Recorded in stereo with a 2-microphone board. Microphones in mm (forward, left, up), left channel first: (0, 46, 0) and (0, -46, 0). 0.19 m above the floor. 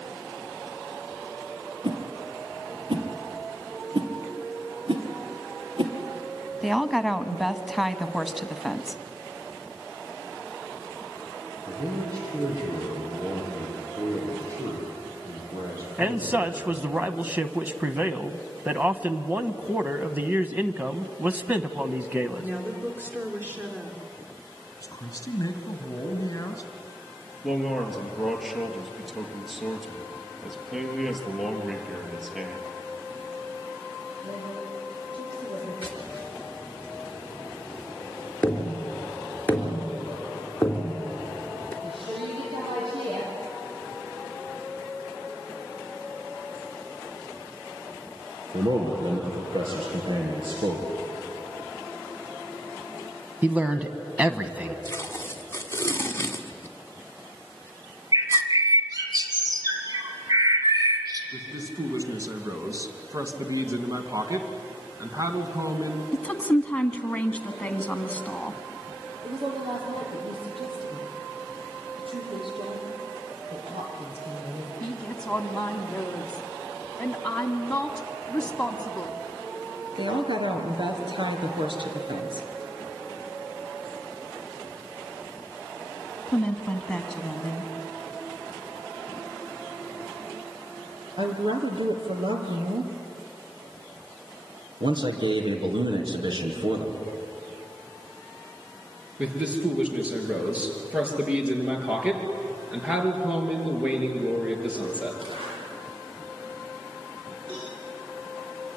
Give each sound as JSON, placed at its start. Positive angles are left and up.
{"t": 1.8, "sound": "a whoosh", "side_deg": -65, "distance_m": 2.5}
{"t": 6.6, "sound": "a woman speaking", "side_deg": 0, "distance_m": 1.1}
{"t": 11.7, "sound": "a man speaking", "side_deg": -40, "distance_m": 7.0}
{"t": 16.0, "sound": "a man speaking", "side_deg": -20, "distance_m": 1.0}
{"t": 22.4, "sound": "a woman speaking", "side_deg": -20, "distance_m": 3.5}
{"t": 24.8, "sound": "a man speaking", "side_deg": 35, "distance_m": 2.5}
{"t": 27.4, "sound": "a man speaking", "side_deg": 0, "distance_m": 3.5}
{"t": 34.2, "sound": "a woman speaking", "side_deg": -60, "distance_m": 9.5}
{"t": 35.8, "sound": "tapping", "side_deg": 15, "distance_m": 3.5}
{"t": 41.8, "sound": "a woman speaking", "side_deg": -80, "distance_m": 6.0}
{"t": 48.5, "sound": "a man speaking", "side_deg": -65, "distance_m": 3.5}
{"t": 53.4, "sound": "a man speaking", "side_deg": -15, "distance_m": 1.1}
{"t": 54.9, "sound": "tape being pulled", "side_deg": 30, "distance_m": 1.5}
{"t": 58.1, "sound": "a bird", "side_deg": -40, "distance_m": 2.0}
{"t": 61.3, "sound": "a man speaking", "side_deg": -40, "distance_m": 2.5}
{"t": 66.1, "sound": "a woman speaking", "side_deg": 15, "distance_m": 1.6}
{"t": 69.2, "sound": "a woman speaking", "side_deg": -75, "distance_m": 7.0}
{"t": 74.8, "sound": "a woman speaking", "side_deg": 10, "distance_m": 1.3}
{"t": 80.0, "sound": "a woman speaking", "side_deg": -60, "distance_m": 3.0}
{"t": 86.3, "sound": "a woman speaking", "side_deg": 15, "distance_m": 1.5}
{"t": 91.2, "sound": "a woman speaking", "side_deg": -65, "distance_m": 3.0}
{"t": 94.8, "sound": "a man speaking", "side_deg": -60, "distance_m": 3.0}
{"t": 99.2, "sound": "a man speaking", "side_deg": -15, "distance_m": 4.5}
{"t": 105.2, "sound": "a zipper", "side_deg": -70, "distance_m": 9.0}
{"t": 107.5, "sound": "a cowbell", "side_deg": -70, "distance_m": 10.0}